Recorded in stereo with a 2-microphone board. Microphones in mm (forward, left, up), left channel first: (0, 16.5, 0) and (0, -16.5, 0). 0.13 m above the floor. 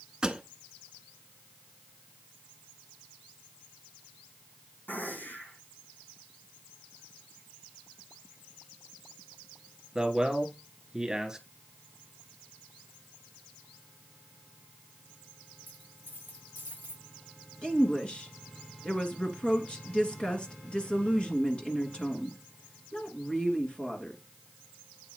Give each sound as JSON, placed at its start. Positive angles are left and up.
{"t": 0.2, "sound": "a pop", "side_deg": -20, "distance_m": 0.7}
{"t": 4.9, "sound": "a gunshot", "side_deg": 70, "distance_m": 5.5}
{"t": 9.9, "sound": "a man speaking", "side_deg": -15, "distance_m": 1.6}
{"t": 15.7, "sound": "a dropped coin", "side_deg": 80, "distance_m": 5.0}
{"t": 17.6, "sound": "a woman speaking", "side_deg": 35, "distance_m": 2.0}